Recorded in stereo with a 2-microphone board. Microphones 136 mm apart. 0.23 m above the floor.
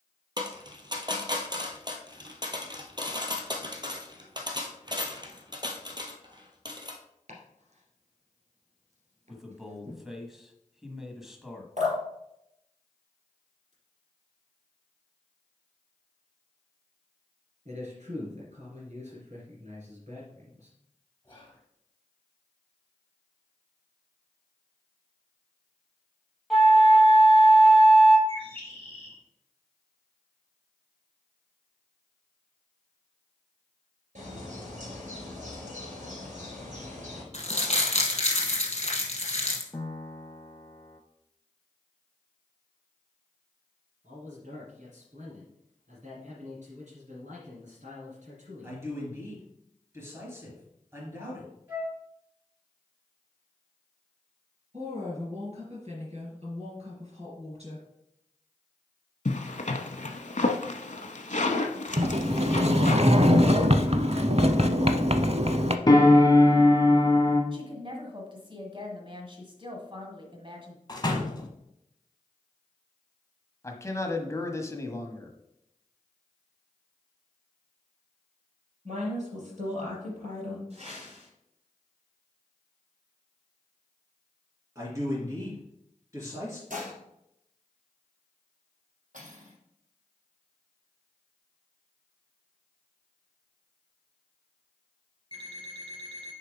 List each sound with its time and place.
0.4 s a dropped coin: 35° right (ahead or behind), 1.3 m
7.3 s chopping: 60° right (ahead or behind), 2 m
9.3 s a man speaking: centre (ahead or behind), 1.4 m
11.8 s dripping: 60° right (ahead or behind), 4.5 m
17.6 s a man speaking: 60° right (ahead or behind), 3.5 m
21.2 s whispering: 15° left (ahead or behind), 1.7 m
26.5 s a flute: centre (ahead or behind), 1.1 m
28.3 s a bird: 40° right (ahead or behind), 3 m
34.1 s a bird: 65° right (ahead or behind), 4.5 m
37.3 s crumpling: 55° left (ahead or behind), 2.5 m
39.7 s a piano: 20° left (ahead or behind), 0.6 m
44.0 s a man speaking: 65° right (ahead or behind), 3.5 m
48.6 s a man speaking: 20° right (ahead or behind), 4 m
51.7 s a flute: 20° right (ahead or behind), 3.5 m
54.7 s a woman speaking: 55° right (ahead or behind), 4.5 m
59.2 s a zipper: 65° left (ahead or behind), 0.7 m
62.0 s a sliding door: 50° right (ahead or behind), 0.5 m
65.9 s a piano: 30° left (ahead or behind), 1.1 m
67.5 s a woman speaking: 40° right (ahead or behind), 1.7 m
70.9 s a door slam: 30° left (ahead or behind), 1.0 m
73.6 s a man speaking: 25° left (ahead or behind), 1.1 m
78.8 s a woman speaking: 60° right (ahead or behind), 4.5 m
80.7 s a whoosh: 50° right (ahead or behind), 3.5 m
84.8 s a man speaking: 25° right (ahead or behind), 3.5 m
86.7 s dishes clattering: 75° right (ahead or behind), 3 m
89.1 s cutlery clinking: 70° right (ahead or behind), 4.5 m
95.3 s an alarm clock: 35° right (ahead or behind), 2.5 m